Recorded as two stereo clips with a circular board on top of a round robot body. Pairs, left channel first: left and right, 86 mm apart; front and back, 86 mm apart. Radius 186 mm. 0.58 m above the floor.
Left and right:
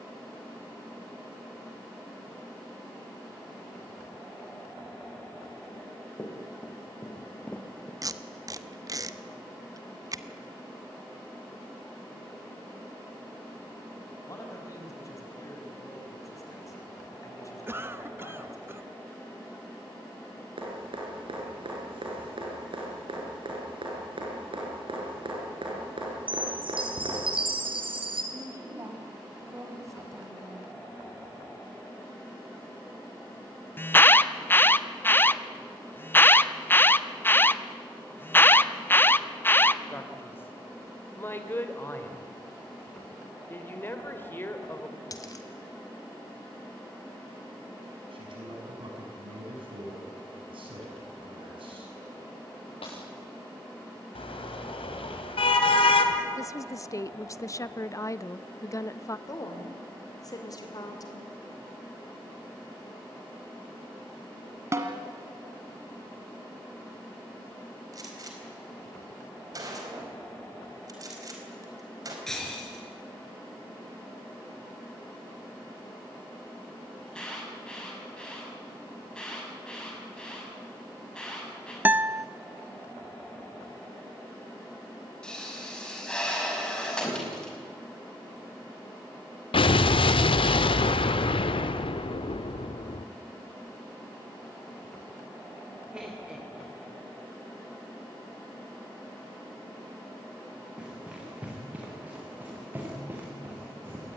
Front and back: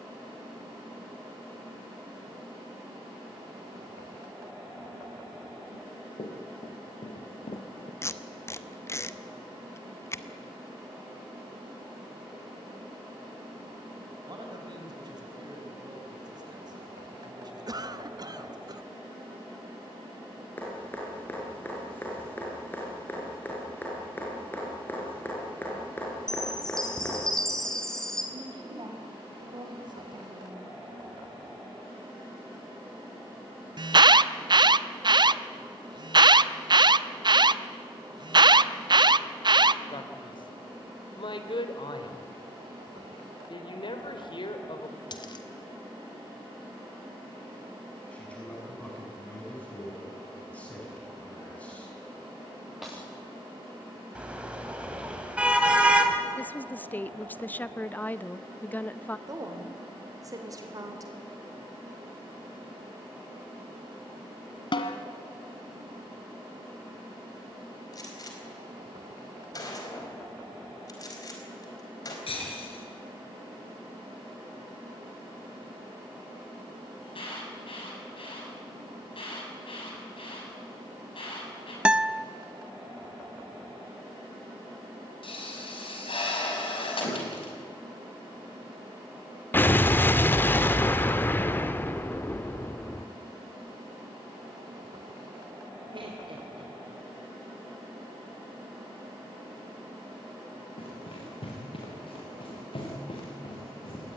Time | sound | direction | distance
5.7 | running footsteps | 25° left | 5.5 m
8.0 | tape being pulled | 55° right | 1.2 m
14.2 | a man speaking | 140° left | 5.5 m
17.7 | a cough | 150° right | 1.4 m
20.6 | dripping | 70° right | 6.5 m
26.3 | a chime | 85° right | 3 m
28.3 | a woman speaking | 145° right | 5 m
33.8 | an alarm | 155° left | 0.9 m
39.9 | a man speaking | 25° left | 3 m
45.1 | a dropped coin | 35° left | 1.7 m
48.1 | a man speaking | 75° right | 6.5 m
52.8 | breaking glass | 95° left | 8.5 m
54.1 | a car horn | 105° left | 2.5 m
56.4 | a woman speaking | 60° left | 1.0 m
59.3 | a woman speaking | 135° left | 2.5 m
64.7 | a snare drum | 30° right | 1.7 m
67.9 | a gunshot | 45° right | 4.5 m
72.3 | breaking glass | 5° left | 6 m
77.0 | an alarm | 10° left | 7.5 m
81.8 | a guitar | 120° right | 0.8 m
85.2 | a pop | 10° left | 6 m
89.5 | an explosion | 70° left | 0.9 m
95.9 | laughter | 170° right | 2.5 m
100.8 | running footsteps | 15° right | 8 m